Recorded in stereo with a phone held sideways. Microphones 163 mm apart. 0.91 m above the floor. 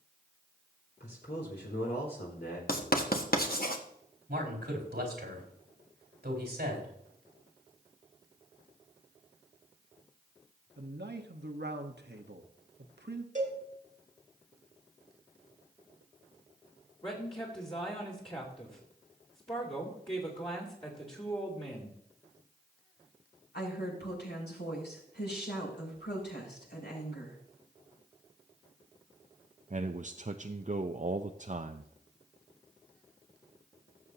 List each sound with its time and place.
1.0 s a man speaking: 70° left (ahead or behind), 4 m
2.7 s writing: 60° left (ahead or behind), 1.4 m
4.3 s a man speaking: 60° right (ahead or behind), 4 m
10.8 s a man speaking: 75° right (ahead or behind), 1.1 m
13.3 s a cowbell: 45° right (ahead or behind), 3.5 m
17.0 s a man speaking: 30° left (ahead or behind), 3 m
23.5 s a woman speaking: 75° left (ahead or behind), 6.5 m
29.7 s a man speaking: 45° right (ahead or behind), 0.5 m